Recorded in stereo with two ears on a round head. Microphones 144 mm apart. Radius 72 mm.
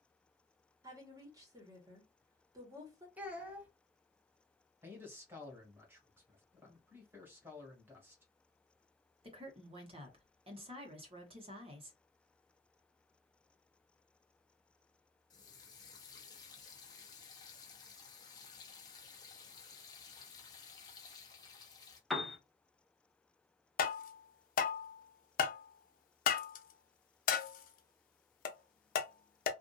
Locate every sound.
0.8 s a woman speaking: 20° right (ahead or behind), 1.4 m
3.2 s a child speaking: 10° right (ahead or behind), 0.8 m
4.8 s a man speaking: 10° right (ahead or behind), 1.5 m
9.2 s a woman speaking: 35° right (ahead or behind), 1.1 m
15.3 s a running tap: 25° left (ahead or behind), 0.8 m
22.1 s a piano: centre (ahead or behind), 0.7 m
23.8 s tapping: 50° left (ahead or behind), 0.5 m